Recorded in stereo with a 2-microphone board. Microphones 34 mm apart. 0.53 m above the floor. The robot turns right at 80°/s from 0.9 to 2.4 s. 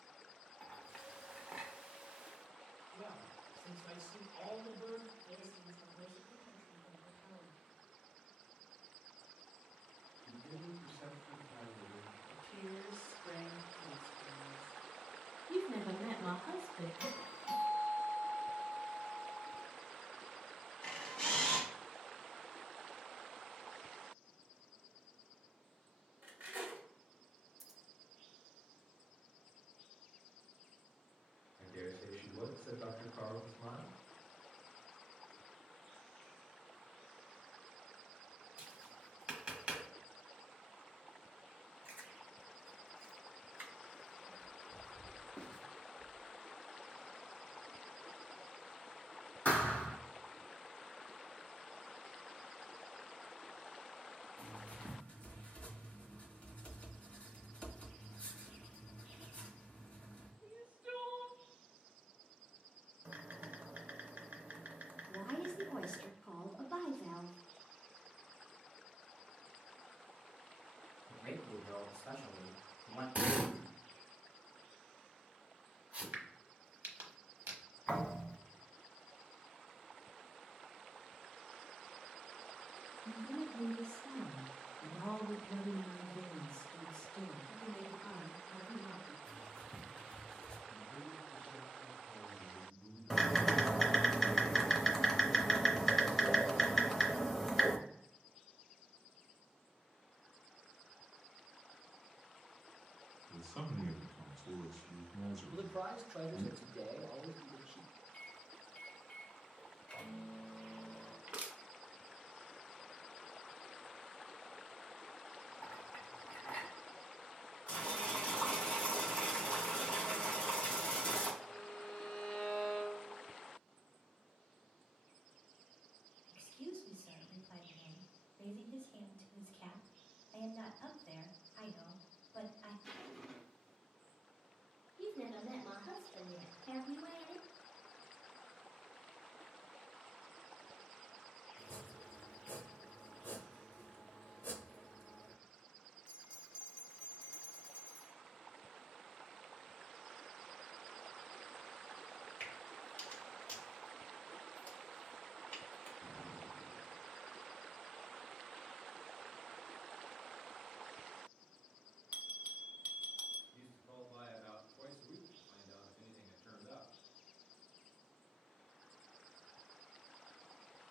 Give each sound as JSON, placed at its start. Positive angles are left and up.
{"t": 0.6, "sound": "a clink", "side_deg": 25, "distance_m": 0.7}
{"t": 2.9, "sound": "a man speaking", "side_deg": -40, "distance_m": 1.3}
{"t": 5.2, "sound": "a woman speaking", "side_deg": 45, "distance_m": 1.7}
{"t": 10.2, "sound": "a man speaking", "side_deg": -25, "distance_m": 1.2}
{"t": 12.3, "sound": "a woman speaking", "side_deg": 35, "distance_m": 1.7}
{"t": 15.5, "sound": "a woman speaking", "side_deg": -45, "distance_m": 0.8}
{"t": 17.0, "sound": "a doorbell", "side_deg": -40, "distance_m": 1.6}
{"t": 20.8, "sound": "a camera shutter", "side_deg": 25, "distance_m": 1.4}
{"t": 26.2, "sound": "cutlery clinking", "side_deg": -55, "distance_m": 1.0}
{"t": 27.6, "sound": "scissors", "side_deg": -5, "distance_m": 0.6}
{"t": 31.6, "sound": "a man speaking", "side_deg": 45, "distance_m": 1.7}
{"t": 38.6, "sound": "tapping", "side_deg": -35, "distance_m": 1.1}
{"t": 41.9, "sound": "chewing", "side_deg": -70, "distance_m": 1.2}
{"t": 45.4, "sound": "writing", "side_deg": 20, "distance_m": 0.6}
{"t": 49.5, "sound": "a thud", "side_deg": 50, "distance_m": 1.8}
{"t": 54.4, "sound": "writing", "side_deg": 45, "distance_m": 1.2}
{"t": 60.4, "sound": "crying", "side_deg": -45, "distance_m": 0.9}
{"t": 63.0, "sound": "typing on a keyboard", "side_deg": -55, "distance_m": 0.5}
{"t": 65.1, "sound": "a woman speaking", "side_deg": 20, "distance_m": 0.7}
{"t": 71.1, "sound": "a man speaking", "side_deg": 35, "distance_m": 2.0}
{"t": 73.2, "sound": "a drill", "side_deg": -55, "distance_m": 1.2}
{"t": 76.1, "sound": "a crack", "side_deg": -70, "distance_m": 0.8}
{"t": 77.9, "sound": "a thud", "side_deg": 15, "distance_m": 1.4}
{"t": 83.0, "sound": "a woman speaking", "side_deg": 25, "distance_m": 0.9}
{"t": 87.5, "sound": "a woman speaking", "side_deg": 10, "distance_m": 1.7}
{"t": 89.3, "sound": "writing", "side_deg": 30, "distance_m": 0.6}
{"t": 90.7, "sound": "a man speaking", "side_deg": 30, "distance_m": 2.0}
{"t": 93.1, "sound": "typing on a keyboard", "side_deg": 5, "distance_m": 0.7}
{"t": 103.3, "sound": "a man speaking", "side_deg": -5, "distance_m": 0.8}
{"t": 105.5, "sound": "a man speaking", "side_deg": -20, "distance_m": 0.6}
{"t": 108.1, "sound": "a microwave", "side_deg": 30, "distance_m": 0.9}
{"t": 111.3, "sound": "crushing", "side_deg": -55, "distance_m": 0.6}
{"t": 115.6, "sound": "a clink", "side_deg": 60, "distance_m": 1.7}
{"t": 117.7, "sound": "boiling", "side_deg": 40, "distance_m": 1.6}
{"t": 121.4, "sound": "a violin", "side_deg": 20, "distance_m": 0.7}
{"t": 126.3, "sound": "a woman speaking", "side_deg": 40, "distance_m": 1.8}
{"t": 132.8, "sound": "a zipper", "side_deg": 10, "distance_m": 0.5}
{"t": 135.0, "sound": "a woman speaking", "side_deg": 10, "distance_m": 1.3}
{"t": 141.6, "sound": "chopping", "side_deg": 65, "distance_m": 0.6}
{"t": 146.1, "sound": "a bell", "side_deg": 70, "distance_m": 1.0}
{"t": 152.4, "sound": "a crack", "side_deg": 60, "distance_m": 1.5}
{"t": 156.0, "sound": "an explosion", "side_deg": -40, "distance_m": 1.0}
{"t": 162.1, "sound": "a bell", "side_deg": -45, "distance_m": 0.6}
{"t": 163.5, "sound": "a man speaking", "side_deg": 50, "distance_m": 1.5}